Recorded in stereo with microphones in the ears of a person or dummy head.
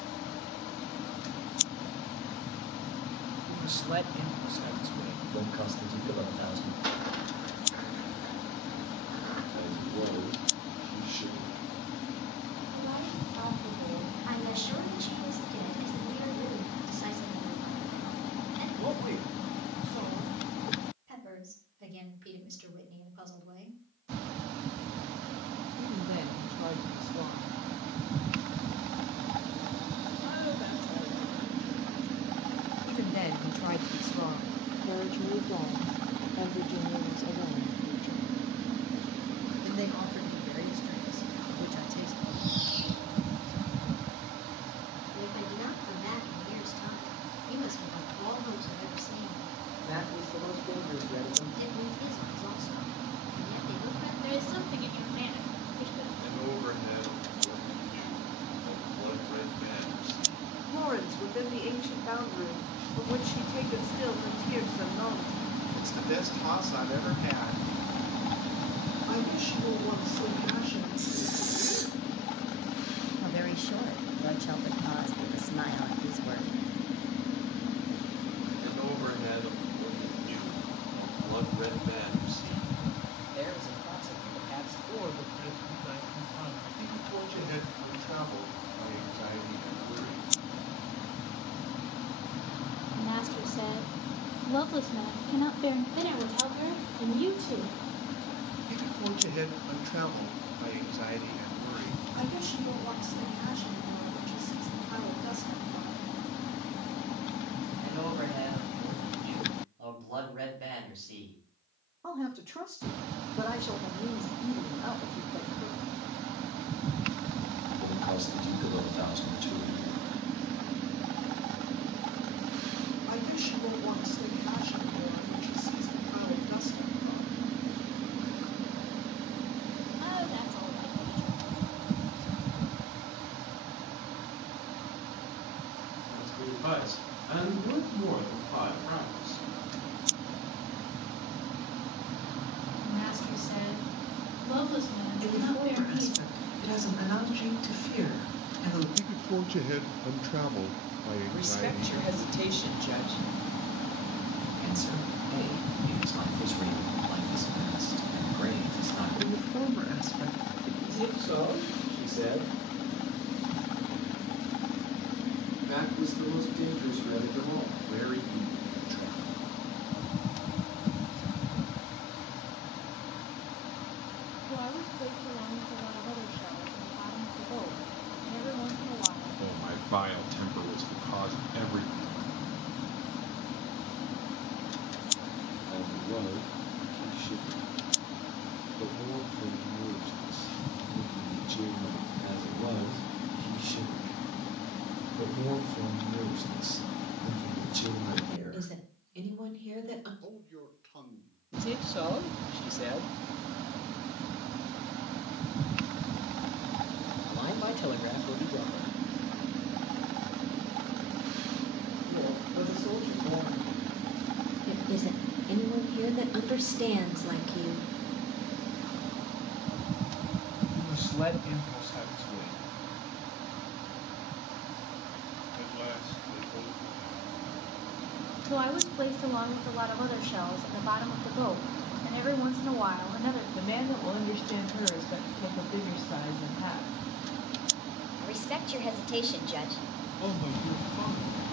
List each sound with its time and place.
3.5 s a man speaking: 40° right (ahead or behind), 0.8 m
5.3 s a man speaking: 45° right (ahead or behind), 2 m
6.8 s a dropped coin: 75° right (ahead or behind), 3.5 m
9.5 s a man speaking: 75° right (ahead or behind), 3.5 m
12.7 s a woman speaking: 80° right, 5 m
14.2 s a woman speaking: 70° right (ahead or behind), 5 m
18.8 s a man speaking: 45° right (ahead or behind), 1.9 m
21.1 s a woman speaking: 70° right (ahead or behind), 3.5 m
25.8 s a woman speaking: 75° right (ahead or behind), 0.6 m
30.2 s a woman speaking: 60° right (ahead or behind), 0.7 m
32.9 s a woman speaking: 50° left (ahead or behind), 0.6 m
34.9 s a woman speaking: 25° left (ahead or behind), 0.5 m
39.6 s a man speaking: 65° right (ahead or behind), 0.7 m
42.2 s a squeak: 70° right (ahead or behind), 5.5 m
45.1 s a woman speaking: 70° right (ahead or behind), 5.5 m
49.8 s a man speaking: 10° right (ahead or behind), 1.0 m
51.6 s a woman speaking: 85° right, 2 m
54.2 s a woman speaking: 75° right (ahead or behind), 2 m
56.2 s a man speaking: 70° right (ahead or behind), 3.5 m
60.7 s a woman speaking: 5° left (ahead or behind), 0.8 m
65.8 s a man speaking: 85° right, 2.5 m
69.1 s a woman speaking: 65° right (ahead or behind), 4.5 m
71.0 s a zipper: 80° right, 1.8 m
73.2 s a woman speaking: 70° left (ahead or behind), 0.6 m
78.6 s a man speaking: 65° right (ahead or behind), 2 m
83.3 s a man speaking: 40° right (ahead or behind), 1.7 m
84.9 s a woman speaking: 5° right (ahead or behind), 1.2 m
86.8 s a man speaking: 85° right, 4 m
93.0 s a woman speaking: 25° left (ahead or behind), 0.6 m
96.0 s a woman speaking: 35° right (ahead or behind), 1.3 m
98.7 s a man speaking: 60° right (ahead or behind), 1.2 m
102.1 s a woman speaking: 75° right (ahead or behind), 3 m
107.8 s a man speaking: 65° right (ahead or behind), 3.5 m
112.0 s a woman speaking: 15° right (ahead or behind), 0.9 m
117.7 s a man speaking: 85° right, 5.5 m
123.1 s a woman speaking: 85° right, 4 m
130.0 s a woman speaking: 25° right (ahead or behind), 0.7 m
136.1 s a woman speaking: 75° right (ahead or behind), 6.5 m
142.8 s a woman speaking: 85° right, 5 m
145.2 s a woman speaking: 85° right, 6 m
149.0 s a man speaking: 45° right (ahead or behind), 0.5 m
151.3 s a woman speaking: 50° right (ahead or behind), 1.4 m
154.6 s a man speaking: 70° right (ahead or behind), 2 m
159.2 s a woman speaking: 5° right (ahead or behind), 0.6 m
160.8 s a man speaking: 65° right (ahead or behind), 2.5 m
165.6 s a man speaking: 75° right (ahead or behind), 6.5 m
167.8 s a man speaking: 75° right (ahead or behind), 2.5 m
174.5 s a woman speaking: 20° left (ahead or behind), 0.6 m
179.4 s a man speaking: 80° right, 0.7 m
185.7 s a man speaking: 15° left (ahead or behind), 1.2 m
192.2 s a man speaking: 80° right, 5 m
198.3 s a woman speaking: 75° right (ahead or behind), 4.5 m
200.2 s a man speaking: 55° right (ahead or behind), 1.9 m
201.5 s a man speaking: 10° right (ahead or behind), 0.7 m
207.3 s a man speaking: 40° left (ahead or behind), 0.6 m
212.1 s a woman speaking: 75° right (ahead or behind), 3.5 m
214.7 s a woman speaking: 35° right (ahead or behind), 1.2 m
220.8 s a man speaking: 10° left (ahead or behind), 1.1 m
225.6 s a man speaking: 45° right (ahead or behind), 1.5 m
228.5 s a woman speaking: 25° right (ahead or behind), 1.0 m
233.6 s a woman speaking: 20° left (ahead or behind), 1.0 m
238.2 s a woman speaking: 5° right (ahead or behind), 1.0 m
240.2 s a man speaking: 30° left (ahead or behind), 0.9 m